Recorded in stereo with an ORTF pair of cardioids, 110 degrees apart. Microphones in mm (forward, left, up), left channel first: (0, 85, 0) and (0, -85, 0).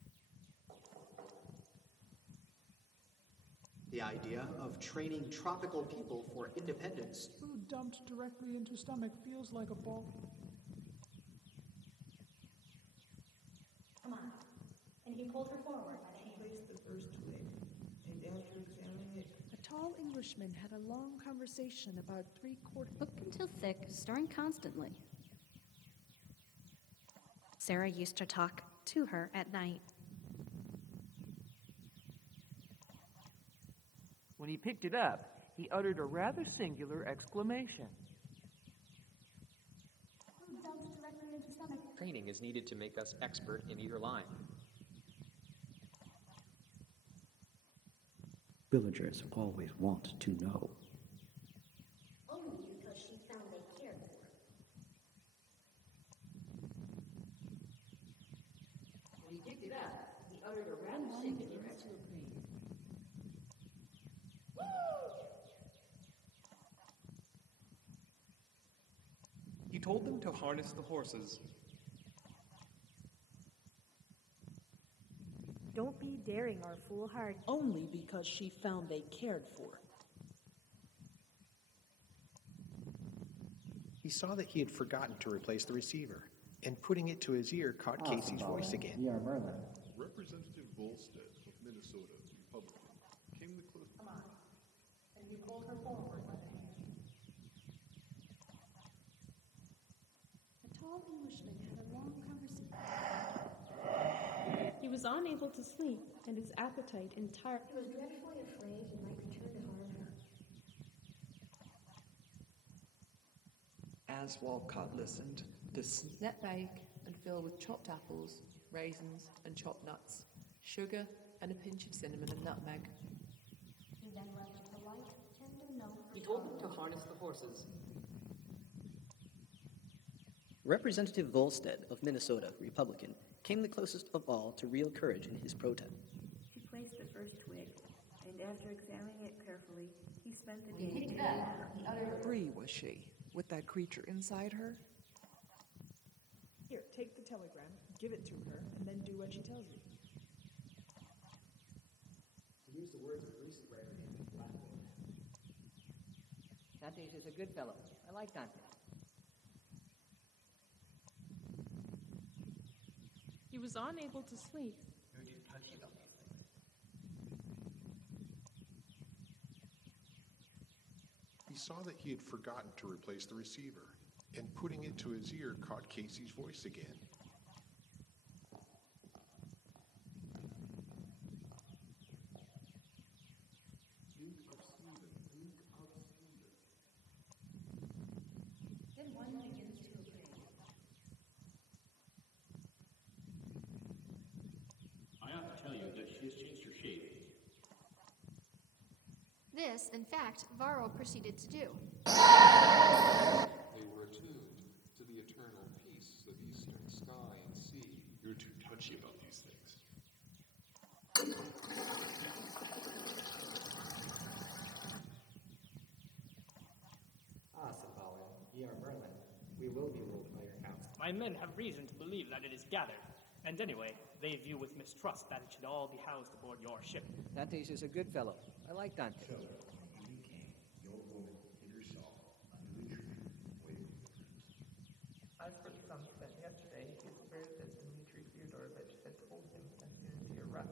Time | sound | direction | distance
0.7 | knocking | 60° right | 6.5 m
3.9 | a man speaking | 5° left | 4 m
7.4 | a woman speaking | 30° right | 1.7 m
14.0 | a woman speaking | 40° right | 6.5 m
16.2 | a woman speaking | 45° left | 4.5 m
19.5 | a woman speaking | 65° left | 0.8 m
23.0 | a woman speaking | 60° left | 0.7 m
27.6 | a woman speaking | 70° left | 0.6 m
34.4 | a woman speaking | 10° right | 0.5 m
40.4 | a woman speaking | 15° left | 10 m
42.0 | a man speaking | 30° right | 1.2 m
48.7 | a man speaking | 45° right | 0.6 m
52.3 | a woman speaking | 50° left | 6 m
59.2 | a woman speaking | 50° left | 5.5 m
60.9 | a woman speaking | 40° right | 2 m
64.6 | a shout | 25° right | 7 m
69.7 | a man speaking | 55° right | 1.8 m
75.8 | a woman speaking | 15° right | 1.1 m
77.5 | a woman speaking | 35° left | 1.0 m
84.0 | a man speaking | 50° left | 0.8 m
88.0 | a man speaking | 25° right | 1.9 m
89.9 | a man speaking | 65° right | 1.7 m
94.0 | a woman speaking | 25° right | 7.5 m
100.6 | a woman speaking | 55° right | 3.5 m
102.7 | breathing | 50° right | 1.4 m
104.8 | a woman speaking | 40° left | 1.1 m
107.7 | a woman speaking | 60° left | 5.5 m
114.1 | a woman speaking | 60° right | 2 m
116.2 | a woman speaking | 55° right | 1.6 m
122.3 | a thud | 65° left | 6.5 m
124.0 | a woman speaking | 30° left | 9.5 m
126.1 | a man speaking | 25° right | 4 m
130.7 | a man speaking | 65° left | 0.7 m
136.5 | a woman speaking | 10° left | 3.5 m
140.7 | a woman speaking | 55° right | 9 m
142.2 | a woman speaking | 55° right | 0.6 m
146.7 | a woman speaking | 40° left | 1.2 m
152.7 | a man speaking | 30° left | 3.5 m
156.8 | a man speaking | 5° left | 1.7 m
163.5 | a woman speaking | 5° left | 0.8 m
165.1 | a man speaking | 10° right | 8 m
171.5 | a man speaking | straight ahead | 1.7 m
178.4 | footsteps | 55° right | 4 m
184.2 | a man speaking | 30° left | 9.5 m
189.0 | a woman speaking | 55° right | 8.5 m
195.2 | a man speaking | 35° left | 9.5 m
199.5 | a woman speaking | 65° right | 1.1 m
202.1 | a shout | 20° right | 1.3 m
203.7 | a man speaking | 35° left | 4 m
208.2 | a man speaking | 50° right | 3.5 m
211.2 | a toilet flushing | 25° left | 2.0 m
217.5 | a man speaking | 65° right | 5 m
221.0 | a man speaking | 40° left | 1.6 m
227.3 | a man speaking | 55° right | 0.7 m
229.2 | a man speaking | 65° right | 7 m
235.4 | a woman speaking | 10° left | 7.5 m